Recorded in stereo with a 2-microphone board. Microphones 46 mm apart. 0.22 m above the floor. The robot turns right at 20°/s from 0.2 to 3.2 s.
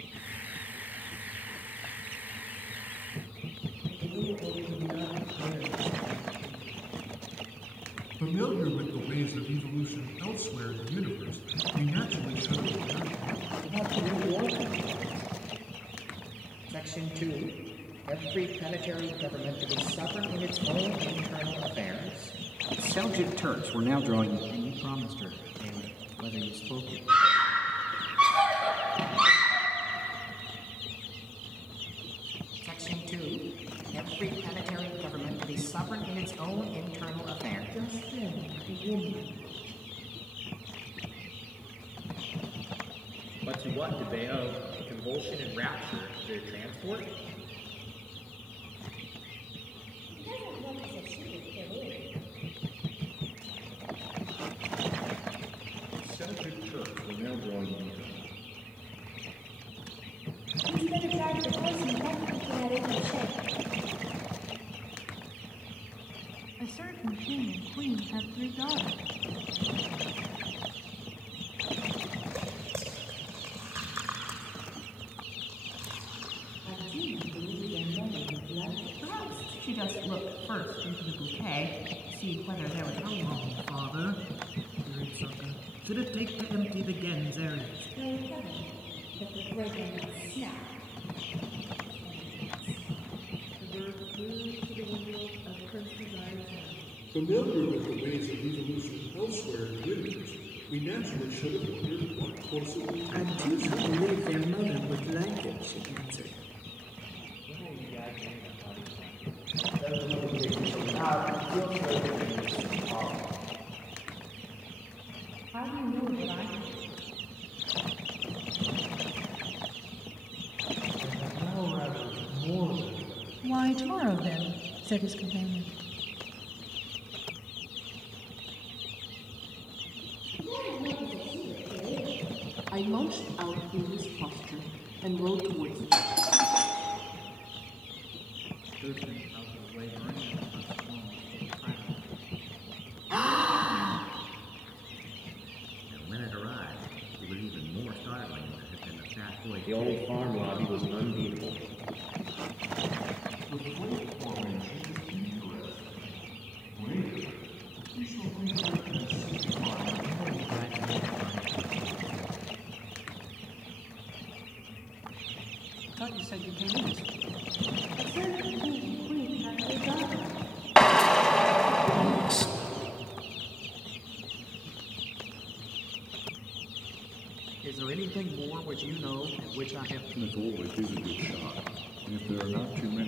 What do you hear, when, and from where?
3.9 s a woman speaking: 70° right (ahead or behind), 4 m
8.2 s a man speaking: 50° left (ahead or behind), 2 m
13.6 s a man speaking: 60° right (ahead or behind), 6 m
16.7 s a man speaking: 20° right (ahead or behind), 3 m
22.8 s a man speaking: 50° right (ahead or behind), 1.5 m
24.5 s a man speaking: centre (ahead or behind), 1.5 m
27.1 s a scream: 25° right (ahead or behind), 4.5 m
32.6 s a man speaking: 15° left (ahead or behind), 2.5 m
37.7 s a woman speaking: 30° right (ahead or behind), 3.5 m
43.5 s a man speaking: 40° right (ahead or behind), 3 m
50.2 s a woman speaking: 75° right (ahead or behind), 4.5 m
56.0 s a man speaking: 40° right (ahead or behind), 3.5 m
60.7 s a woman speaking: 45° right (ahead or behind), 5.5 m
66.6 s a woman speaking: 25° left (ahead or behind), 1.5 m
72.3 s tearing paper: 80° right, 7 m
76.6 s a woman speaking: 55° left (ahead or behind), 6 m
79.0 s a woman speaking: 50° left (ahead or behind), 1.7 m
83.0 s a man speaking: 50° right (ahead or behind), 2 m
88.0 s a woman speaking: 40° left (ahead or behind), 5 m
93.6 s a woman speaking: 35° left (ahead or behind), 3.5 m
97.1 s a man speaking: 65° left (ahead or behind), 5 m
103.1 s a woman speaking: 65° right (ahead or behind), 2.5 m
107.5 s a man speaking: 35° left (ahead or behind), 4 m
109.8 s a man speaking: 15° left (ahead or behind), 9 m
115.5 s a woman speaking: 80° right, 6.5 m
121.0 s a man speaking: 5° right (ahead or behind), 6 m
123.4 s a woman speaking: 5° right (ahead or behind), 1.3 m
130.4 s a woman speaking: 75° left (ahead or behind), 6 m
132.7 s a woman speaking: 40° right (ahead or behind), 1.2 m
135.9 s a doorbell: 20° right (ahead or behind), 1.4 m
138.8 s a man speaking: 40° right (ahead or behind), 2 m
143.1 s a gasp: 30° right (ahead or behind), 1.3 m
145.9 s a man speaking: 55° right (ahead or behind), 3 m
149.7 s a man speaking: 25° right (ahead or behind), 3 m
153.5 s a man speaking: 80° left, 9.5 m
160.1 s a man speaking: 50° right (ahead or behind), 1.7 m
166.0 s a man speaking: 20° right (ahead or behind), 1.0 m
168.0 s a woman speaking: 55° right (ahead or behind), 8.5 m
170.8 s a drill: 15° left (ahead or behind), 1.4 m
177.6 s a man speaking: 20° right (ahead or behind), 1.3 m
180.1 s a man speaking: 50° right (ahead or behind), 2 m